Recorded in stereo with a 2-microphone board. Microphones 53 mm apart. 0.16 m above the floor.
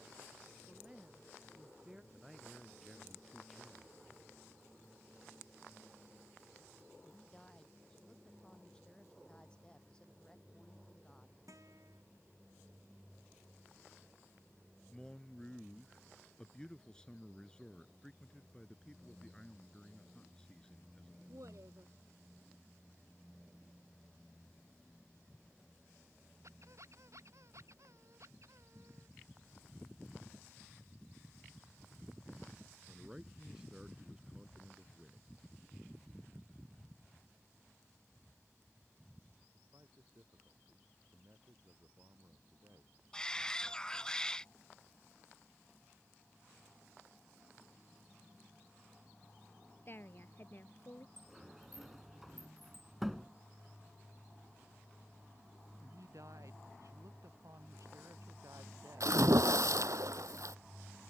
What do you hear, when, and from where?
0.7 s a woman speaking: 15° right (ahead or behind)
2.1 s a man speaking: centre (ahead or behind)
7.0 s a woman speaking: 15° left (ahead or behind)
11.5 s a guitar: 75° right (ahead or behind)
14.9 s a man speaking: 15° left (ahead or behind)
21.3 s a woman speaking: 75° right (ahead or behind)
26.4 s a squeak: 65° right (ahead or behind)
32.9 s a man speaking: 10° right (ahead or behind)
39.5 s a man speaking: 70° right (ahead or behind)
43.1 s a shout: 15° left (ahead or behind)
49.9 s a woman speaking: 45° left (ahead or behind)
51.2 s a sliding door: 5° right (ahead or behind)
55.8 s a woman speaking: 75° right (ahead or behind)
59.0 s a splash: 75° right (ahead or behind)